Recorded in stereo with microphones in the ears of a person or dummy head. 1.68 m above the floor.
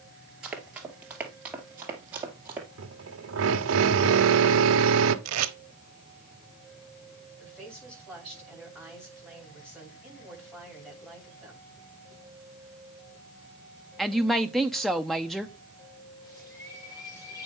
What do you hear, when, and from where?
0.4 s running footsteps: 5° right (ahead or behind), 1.8 m; by 2.7 s 10° right (ahead or behind), 2.5 m
2.8 s a drill: 75° right (ahead or behind), 1.2 m
5.2 s tape being pulled: 85° right, 1.2 m
7.4 s a woman speaking: 5° left (ahead or behind), 8 m
14.0 s a woman speaking: centre (ahead or behind), 0.8 m
16.2 s a bird: 20° left (ahead or behind), 7 m